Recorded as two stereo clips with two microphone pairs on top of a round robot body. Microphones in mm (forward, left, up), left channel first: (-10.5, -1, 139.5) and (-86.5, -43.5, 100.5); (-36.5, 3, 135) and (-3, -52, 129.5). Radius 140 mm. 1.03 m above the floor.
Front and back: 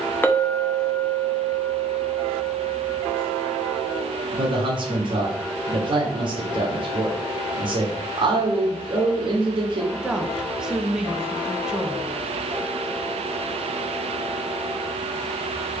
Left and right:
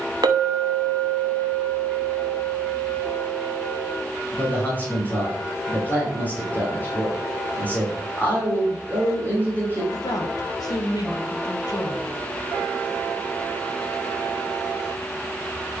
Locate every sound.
0.2 s a clink: 40° right, 1.1 m
4.3 s a man speaking: 175° right, 2.5 m
9.9 s a woman speaking: 135° left, 1.5 m